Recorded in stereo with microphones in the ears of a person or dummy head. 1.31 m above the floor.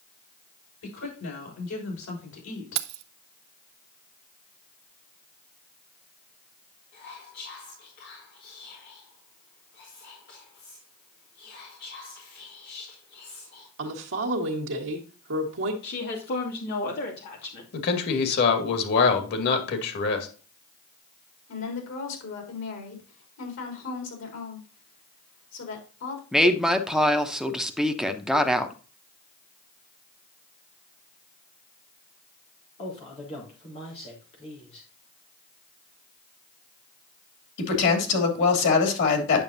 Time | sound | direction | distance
0.8 | a woman speaking | 85° left | 5.5 m
2.8 | keys jangling | 65° right (ahead or behind) | 0.5 m
6.9 | whispering | 60° left (ahead or behind) | 1.8 m
13.8 | a woman speaking | 75° right (ahead or behind) | 1.3 m
15.8 | a woman speaking | 60° left (ahead or behind) | 2.5 m
17.7 | a man speaking | 55° left (ahead or behind) | 2 m
21.5 | a woman speaking | 70° left (ahead or behind) | 3.5 m
26.3 | a woman speaking | 5° right (ahead or behind) | 0.7 m
32.8 | a man speaking | 40° left (ahead or behind) | 3.5 m
37.6 | a woman speaking | 60° left (ahead or behind) | 2.5 m